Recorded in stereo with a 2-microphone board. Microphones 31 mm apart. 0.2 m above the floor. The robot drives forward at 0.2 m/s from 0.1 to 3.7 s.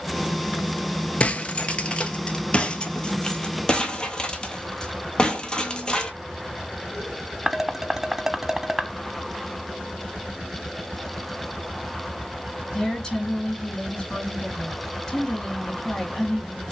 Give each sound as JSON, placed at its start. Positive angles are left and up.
{"t": 1.2, "sound": "breaking glass", "side_deg": 45, "distance_m": 0.8}
{"t": 7.5, "sound": "dishes clattering", "side_deg": -20, "distance_m": 0.7}
{"t": 12.7, "sound": "a woman speaking", "side_deg": 15, "distance_m": 2.5}